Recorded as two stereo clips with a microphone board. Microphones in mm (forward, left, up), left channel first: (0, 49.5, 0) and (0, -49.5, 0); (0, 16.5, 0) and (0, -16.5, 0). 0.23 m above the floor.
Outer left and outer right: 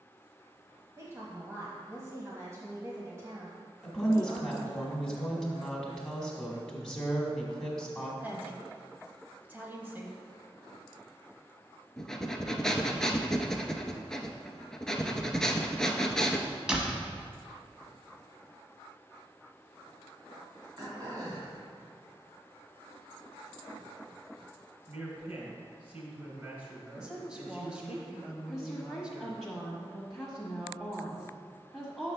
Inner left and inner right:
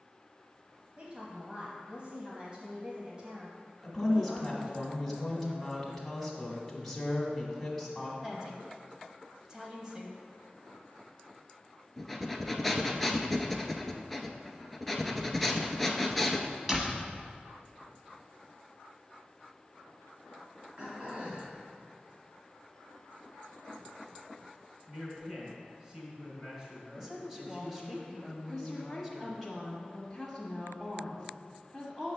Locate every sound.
1.0 s a woman speaking: 30° right (ahead or behind), 1.0 m
3.8 s a woman speaking: 5° left (ahead or behind), 1.4 m
8.2 s a woman speaking: 20° right (ahead or behind), 0.9 m
12.0 s breathing: 5° left (ahead or behind), 0.6 m
16.7 s a door slam: 5° right (ahead or behind), 0.9 m
20.8 s throat clearing: 40° right (ahead or behind), 2 m
24.9 s a man speaking: 15° right (ahead or behind), 1.9 m
27.0 s a man speaking: 10° right (ahead or behind), 1.0 m
28.5 s a woman speaking: centre (ahead or behind), 1.2 m